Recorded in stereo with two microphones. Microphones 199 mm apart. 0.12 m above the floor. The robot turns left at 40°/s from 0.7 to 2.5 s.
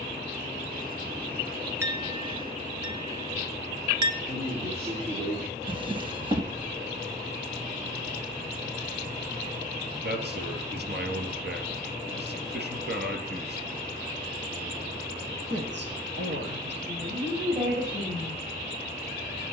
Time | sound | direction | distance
1.8 | a clink | 10° right (ahead or behind) | 0.7 m
4.2 | a man speaking | 60° right (ahead or behind) | 8 m
5.7 | a drawer | 25° right (ahead or behind) | 0.9 m
10.0 | a man speaking | 60° right (ahead or behind) | 2.5 m
15.5 | a woman speaking | 65° right (ahead or behind) | 4.5 m
16.8 | a woman speaking | 35° right (ahead or behind) | 9.5 m